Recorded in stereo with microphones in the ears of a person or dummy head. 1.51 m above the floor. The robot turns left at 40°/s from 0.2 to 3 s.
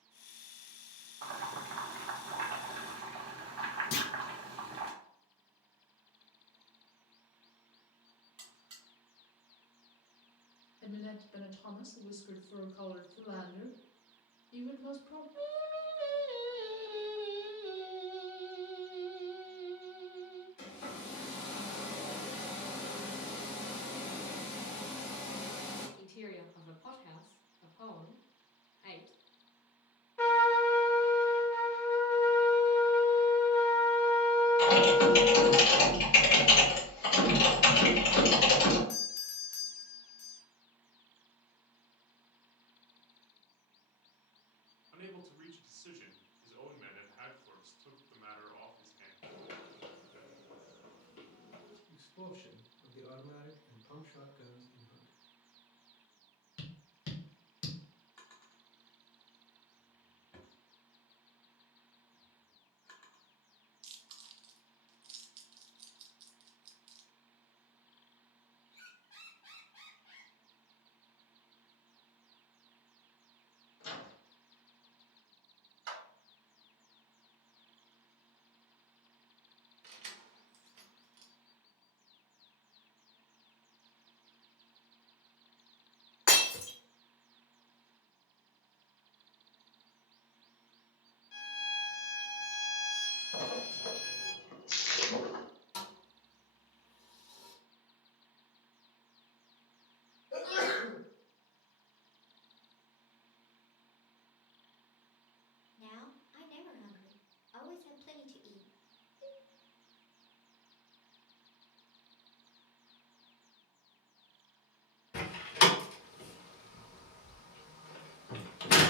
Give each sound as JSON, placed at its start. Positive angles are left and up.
{"t": 1.2, "sound": "boiling", "side_deg": -60, "distance_m": 1.1}
{"t": 3.9, "sound": "a clunk", "side_deg": 60, "distance_m": 0.8}
{"t": 8.4, "sound": "a buzzer", "side_deg": -30, "distance_m": 1.8}
{"t": 10.8, "sound": "a woman speaking", "side_deg": 70, "distance_m": 2.0}
{"t": 15.3, "sound": "singing", "side_deg": -15, "distance_m": 1.4}
{"t": 20.6, "sound": "a hair dryer", "side_deg": 60, "distance_m": 1.5}
{"t": 26.0, "sound": "a woman speaking", "side_deg": 50, "distance_m": 1.2}
{"t": 30.2, "sound": "a trumpet", "side_deg": 5, "distance_m": 0.5}
{"t": 34.6, "sound": "typing on a keyboard", "side_deg": 55, "distance_m": 2.0}
{"t": 38.9, "sound": "a doorbell", "side_deg": 50, "distance_m": 0.7}
{"t": 44.9, "sound": "a man speaking", "side_deg": -80, "distance_m": 1.2}
{"t": 49.2, "sound": "footsteps", "side_deg": 20, "distance_m": 1.6}
{"t": 51.9, "sound": "a man speaking", "side_deg": 60, "distance_m": 1.6}
{"t": 56.6, "sound": "tapping", "side_deg": 60, "distance_m": 1.0}
{"t": 58.2, "sound": "a drawer", "side_deg": 10, "distance_m": 1.5}
{"t": 63.8, "sound": "chewing", "side_deg": -35, "distance_m": 0.6}
{"t": 68.7, "sound": "a squeak", "side_deg": 15, "distance_m": 1.3}
{"t": 73.8, "sound": "a microwave", "side_deg": 80, "distance_m": 1.3}
{"t": 75.9, "sound": "a clap", "side_deg": -65, "distance_m": 1.4}
{"t": 79.8, "sound": "keys jangling", "side_deg": -35, "distance_m": 0.6}
{"t": 86.3, "sound": "breaking glass", "side_deg": 55, "distance_m": 1.9}
{"t": 91.3, "sound": "a violin", "side_deg": 75, "distance_m": 0.8}
{"t": 93.3, "sound": "a splash", "side_deg": 60, "distance_m": 0.7}
{"t": 95.7, "sound": "a thud", "side_deg": 60, "distance_m": 1.6}
{"t": 100.3, "sound": "a sneeze", "side_deg": 60, "distance_m": 2.0}
{"t": 105.8, "sound": "a woman speaking", "side_deg": 40, "distance_m": 1.0}
{"t": 109.2, "sound": "a cowbell", "side_deg": 75, "distance_m": 1.8}
{"t": 115.1, "sound": "a door slam", "side_deg": 55, "distance_m": 0.7}